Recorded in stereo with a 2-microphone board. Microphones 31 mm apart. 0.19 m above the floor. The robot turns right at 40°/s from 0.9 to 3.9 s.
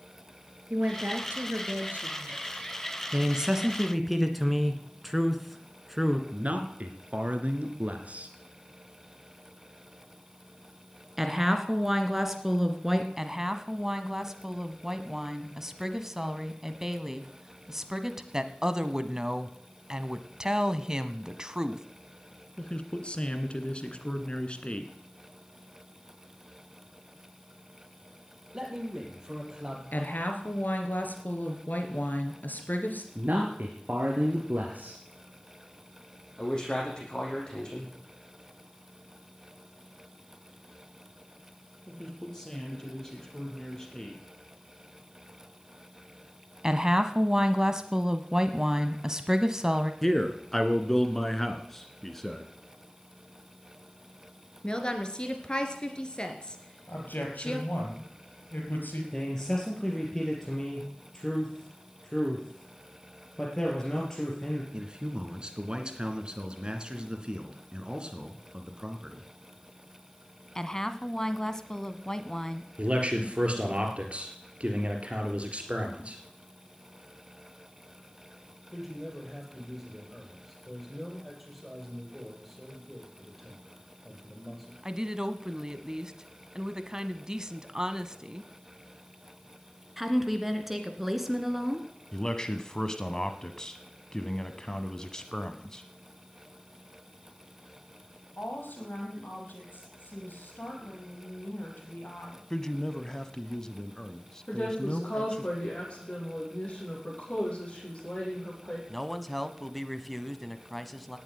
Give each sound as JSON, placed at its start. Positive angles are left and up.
{"t": 0.7, "sound": "a woman speaking", "azimuth_deg": -130, "distance_m": 3.0}
{"t": 3.1, "sound": "a man speaking", "azimuth_deg": -35, "distance_m": 2.0}
{"t": 6.3, "sound": "a man speaking", "side_deg": -45, "distance_m": 2.5}
{"t": 11.2, "sound": "a woman speaking", "side_deg": -10, "distance_m": 2.0}
{"t": 13.2, "sound": "a woman speaking", "side_deg": -15, "distance_m": 1.5}
{"t": 18.3, "sound": "a woman speaking", "side_deg": -20, "distance_m": 1.1}
{"t": 22.6, "sound": "a man speaking", "side_deg": 35, "distance_m": 2.0}
{"t": 28.5, "sound": "a man speaking", "side_deg": -20, "distance_m": 5.5}
{"t": 29.9, "sound": "a woman speaking", "side_deg": 65, "distance_m": 3.0}
{"t": 33.1, "sound": "a man speaking", "side_deg": -55, "distance_m": 3.0}
{"t": 36.4, "sound": "a man speaking", "side_deg": 25, "distance_m": 8.0}
{"t": 41.9, "sound": "a man speaking", "side_deg": 15, "distance_m": 5.0}
{"t": 46.6, "sound": "a woman speaking", "side_deg": -20, "distance_m": 1.0}
{"t": 50.0, "sound": "a man speaking", "side_deg": 10, "distance_m": 1.9}
{"t": 54.6, "sound": "a woman speaking", "side_deg": 25, "distance_m": 2.5}
{"t": 56.9, "sound": "a man speaking", "side_deg": 70, "distance_m": 5.0}
{"t": 59.1, "sound": "a man speaking", "side_deg": 15, "distance_m": 4.0}
{"t": 64.7, "sound": "a man speaking", "side_deg": -25, "distance_m": 2.5}
{"t": 70.5, "sound": "a woman speaking", "side_deg": 15, "distance_m": 1.3}
{"t": 72.8, "sound": "a man speaking", "side_deg": -40, "distance_m": 3.5}
{"t": 78.7, "sound": "a man speaking", "side_deg": 0, "distance_m": 6.0}
{"t": 84.8, "sound": "a woman speaking", "side_deg": -20, "distance_m": 1.1}
{"t": 90.0, "sound": "a woman speaking", "side_deg": -5, "distance_m": 2.5}
{"t": 92.1, "sound": "a man speaking", "side_deg": 20, "distance_m": 1.1}
{"t": 98.4, "sound": "a woman speaking", "side_deg": 70, "distance_m": 5.5}
{"t": 102.5, "sound": "a man speaking", "side_deg": 15, "distance_m": 1.0}
{"t": 104.5, "sound": "a woman speaking", "side_deg": 35, "distance_m": 8.5}
{"t": 108.9, "sound": "a man speaking", "side_deg": 0, "distance_m": 1.1}